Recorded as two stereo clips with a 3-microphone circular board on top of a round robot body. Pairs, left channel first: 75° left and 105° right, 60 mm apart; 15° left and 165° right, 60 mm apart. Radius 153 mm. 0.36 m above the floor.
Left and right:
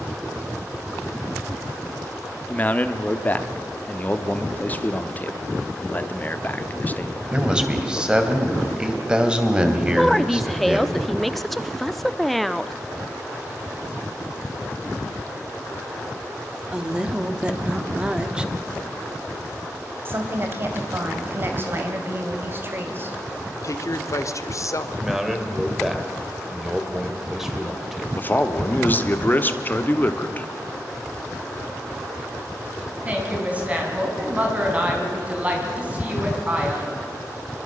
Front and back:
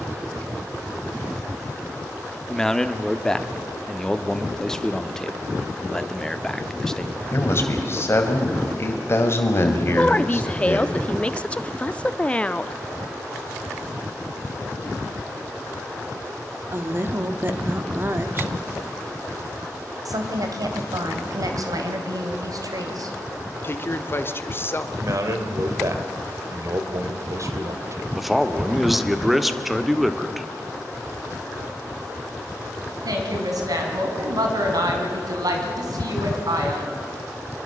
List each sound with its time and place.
2.5 s a man speaking: 85° left, 1.4 m
7.3 s a man speaking: 30° right, 2.5 m
10.0 s a woman speaking: 10° right, 0.9 m
16.7 s a woman speaking: 170° right, 1.6 m
20.1 s a woman speaking: 155° right, 3 m
23.6 s a woman speaking: 60° left, 1.6 m
25.0 s a man speaking: 170° left, 2.5 m
28.1 s a man speaking: 110° left, 1.6 m
33.0 s a woman speaking: 175° right, 4 m